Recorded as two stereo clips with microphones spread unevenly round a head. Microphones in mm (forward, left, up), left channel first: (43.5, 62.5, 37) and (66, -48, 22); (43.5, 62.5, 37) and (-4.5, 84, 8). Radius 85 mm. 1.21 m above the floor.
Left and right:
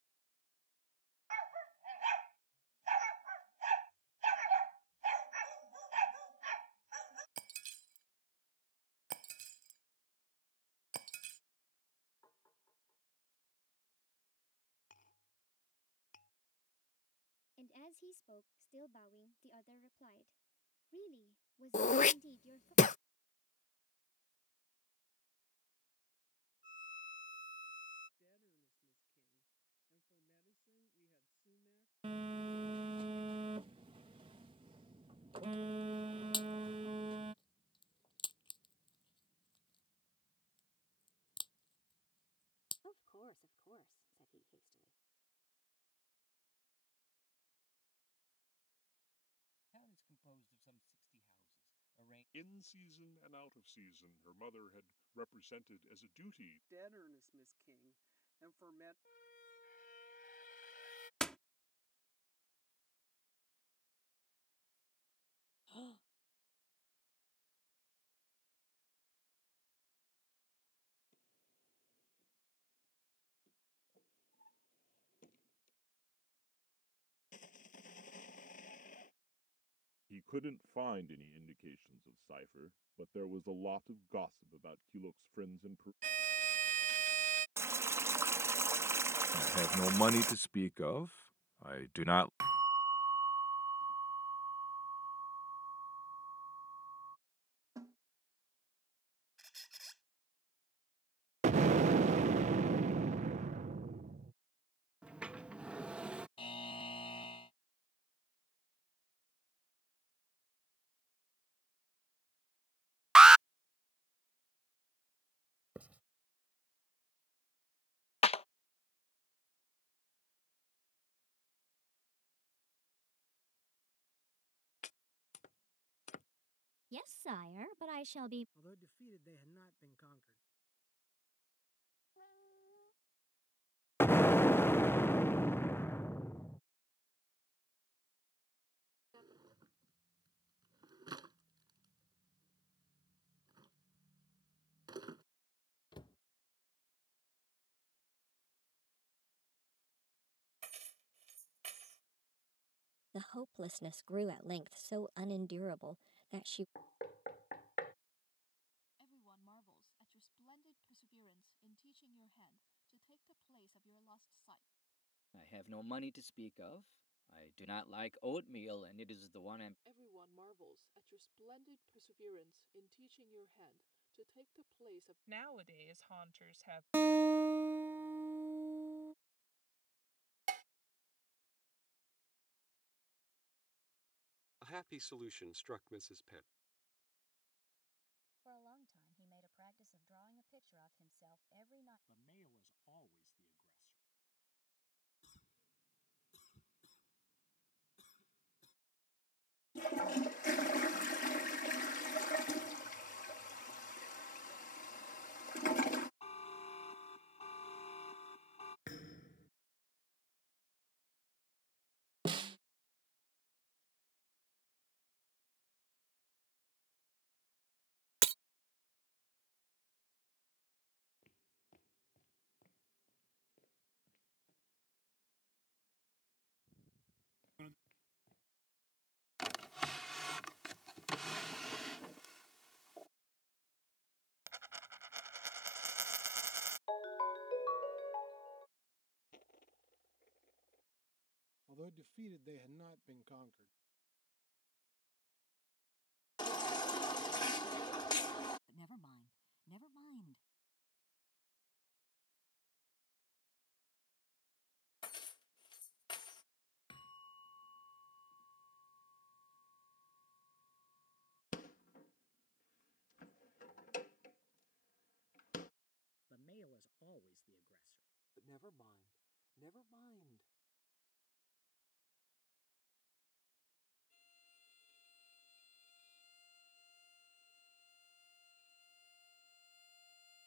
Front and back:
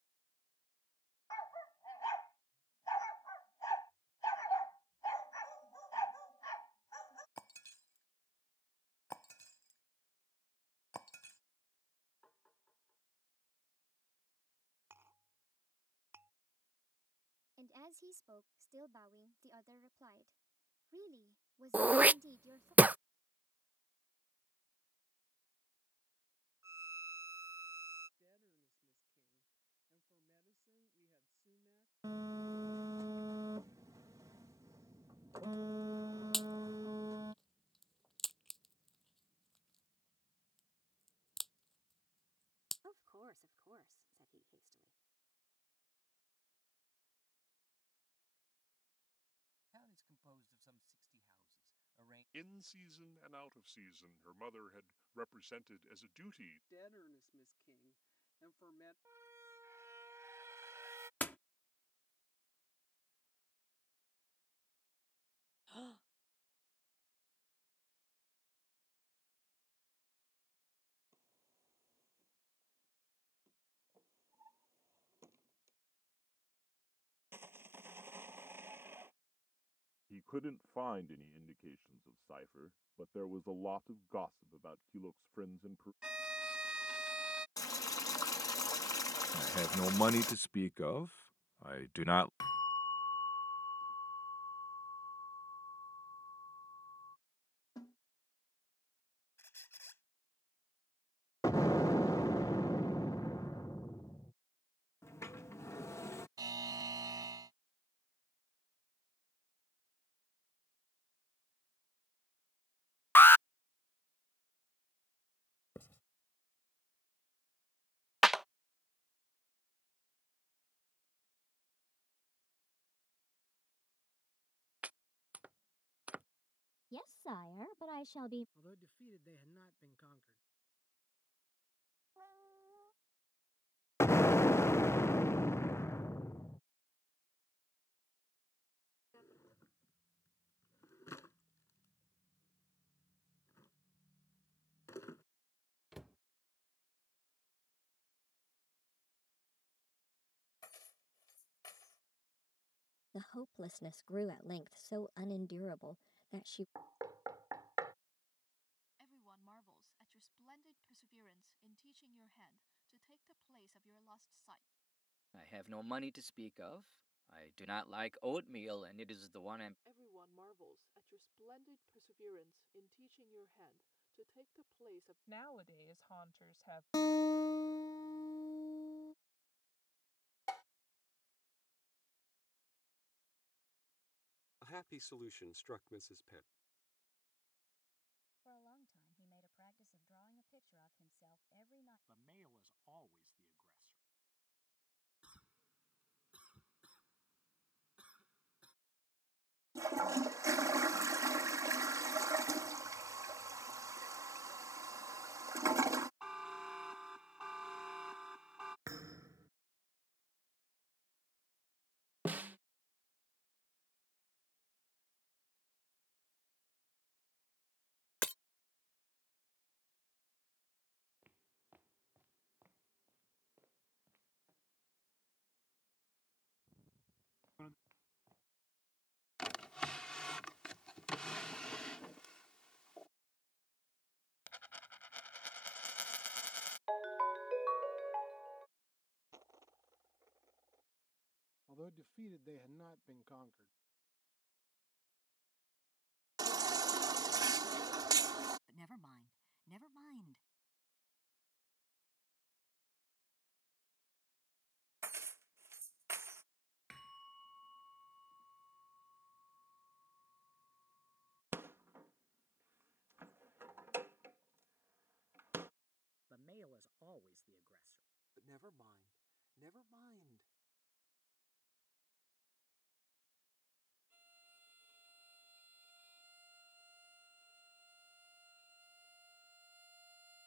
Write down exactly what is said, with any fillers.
And as he spoke, still bowing, the other replied, "Really, was this indeed your thought?" Dead earnest, Miss King. And for medicine, we have sumac. Of course, of course, said he hastily. The town is composed of some sixty houses, arranged in season and out of season. Her mother had represented as a duty. Dead earnest, Miss King, and for med. He couldn't find any indications of cipher, but there was a lot of gossip about Keeluk's friends in Peru. I have no money to speak of. I do not... Yes, sire, but I shall be... Although defeated, they had not been conquered. The hopelessness grew at length so unendurable that she... Everyone marvels at your splendid perseverance in teaching your hand to take the place of your lost sight. I have no money to speak of. I do not like oatmeal, and it is the one I'm... Everyone marvels at your splendid perseverance in teaching your hand to take the place of... Nowadays, haunters have... A happy solution struck Missus Penn. For a long time, he made a practice of drawing a picture of himself every night. The male is always the aggressor. Although defeated, they had not been conquered. But never mind, never mind. The male is always the aggressor. But never mind, never mind.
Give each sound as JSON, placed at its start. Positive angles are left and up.
{"t": 1.3, "sound": "a dog barking", "azimuth_deg": -65}
{"t": 7.4, "sound": "breaking glass", "azimuth_deg": -95}
{"t": 12.2, "sound": "tapping", "azimuth_deg": 45}
{"t": 14.9, "sound": "a clink", "azimuth_deg": 110}
{"t": 17.6, "sound": "a woman speaking", "azimuth_deg": 145}
{"t": 21.7, "sound": "throat clearing", "azimuth_deg": 90}
{"t": 26.6, "sound": "a violin", "azimuth_deg": 120}
{"t": 28.2, "sound": "a woman speaking", "azimuth_deg": 135}
{"t": 32.0, "sound": "a phone buzzing", "azimuth_deg": -140}
{"t": 36.3, "sound": "a crack", "azimuth_deg": 55}
{"t": 42.8, "sound": "a woman speaking", "azimuth_deg": 160}
{"t": 49.7, "sound": "a man speaking", "azimuth_deg": 155}
{"t": 52.3, "sound": "a man speaking", "azimuth_deg": 75}
{"t": 56.7, "sound": "a woman speaking", "azimuth_deg": -15}
{"t": 59.0, "sound": "a squeak", "azimuth_deg": 120}
{"t": 61.2, "sound": "a door slam", "azimuth_deg": 20}
{"t": 65.7, "sound": "a gasp", "azimuth_deg": 60}
{"t": 71.1, "sound": "a drawer", "azimuth_deg": 125}
{"t": 77.3, "sound": "sawing", "azimuth_deg": 110}
{"t": 80.1, "sound": "a man speaking", "azimuth_deg": -115}
{"t": 86.0, "sound": "a violin", "azimuth_deg": -100}
{"t": 87.6, "sound": "boiling", "azimuth_deg": -15}
{"t": 89.3, "sound": "a man speaking", "azimuth_deg": 30}
{"t": 92.4, "sound": "a bell", "azimuth_deg": -45}
{"t": 97.8, "sound": "a snare drum", "azimuth_deg": -20}
{"t": 99.4, "sound": "a squeak", "azimuth_deg": 10}
{"t": 101.4, "sound": "an explosion", "azimuth_deg": -90}
{"t": 105.0, "sound": "a sliding door", "azimuth_deg": 5}
{"t": 106.4, "sound": "a buzzer", "azimuth_deg": 160}
{"t": 113.2, "sound": "an alarm", "azimuth_deg": 10}
{"t": 115.8, "sound": "writing", "azimuth_deg": 0}
{"t": 118.2, "sound": "a clap", "azimuth_deg": 70}
{"t": 124.8, "sound": "chopping", "azimuth_deg": 115}
{"t": 126.9, "sound": "a woman speaking", "azimuth_deg": -80}
{"t": 128.6, "sound": "a man speaking", "azimuth_deg": 30}
{"t": 132.2, "sound": "a cat meowing", "azimuth_deg": 115}
{"t": 134.0, "sound": "an explosion", "azimuth_deg": 30}
{"t": 139.1, "sound": "a drawer", "azimuth_deg": -25}
{"t": 145.9, "sound": "a cupboard door", "azimuth_deg": 135}
{"t": 150.6, "sound": "keys jangling", "azimuth_deg": -55}
{"t": 153.1, "sound": "a woman speaking", "azimuth_deg": -45}
{"t": 156.8, "sound": "knocking", "azimuth_deg": 135}
{"t": 159.0, "sound": "a woman speaking", "azimuth_deg": 60}
{"t": 165.3, "sound": "a man speaking", "azimuth_deg": 75}
{"t": 169.8, "sound": "a woman speaking", "azimuth_deg": -140}
{"t": 175.3, "sound": "a woman speaking", "azimuth_deg": -65}
{"t": 176.9, "sound": "a guitar", "azimuth_deg": -5}
{"t": 180.5, "sound": "dishes clattering", "azimuth_deg": -95}
{"t": 184.6, "sound": "a man speaking", "azimuth_deg": 5}
{"t": 188.4, "sound": "a woman speaking", "azimuth_deg": -20}
{"t": 192.1, "sound": "a man speaking", "azimuth_deg": 90}
{"t": 195.2, "sound": "a cough", "azimuth_deg": 85}
{"t": 199.8, "sound": "a toilet flushing", "azimuth_deg": 140}
{"t": 206.2, "sound": "a buzzer", "azimuth_deg": 75}
{"t": 208.9, "sound": "a thud", "azimuth_deg": 120}
{"t": 212.2, "sound": "a snare drum", "azimuth_deg": -135}
{"t": 218.2, "sound": "breaking glass", "azimuth_deg": -55}
{"t": 221.2, "sound": "footsteps", "azimuth_deg": 95}
{"t": 227.6, "sound": "a bicycle bell", "azimuth_deg": -100}
{"t": 229.4, "sound": "a drawer", "azimuth_deg": 20}
{"t": 234.5, "sound": "a dropped coin", "azimuth_deg": -10}
{"t": 236.9, "sound": "a ringtone", "azimuth_deg": 65}
{"t": 239.3, "sound": "a dropped coin", "azimuth_deg": 135}
{"t": 241.7, "sound": "a man speaking", "azimuth_deg": -125}
{"t": 246.4, "sound": "a baby crying", "azimuth_deg": 165}
{"t": 248.7, "sound": "a woman speaking", "azimuth_deg": 60}
{"t": 255.0, "sound": "keys jangling", "azimuth_deg": 100}
{"t": 256.9, "sound": "a bell", "azimuth_deg": 60}
{"t": 261.5, "sound": "a rattle", "azimuth_deg": 110}
{"t": 266.3, "sound": "a man speaking", "azimuth_deg": 115}
{"t": 268.4, "sound": "a woman speaking", "azimuth_deg": 165}
{"t": 274.1, "sound": "a violin", "azimuth_deg": 100}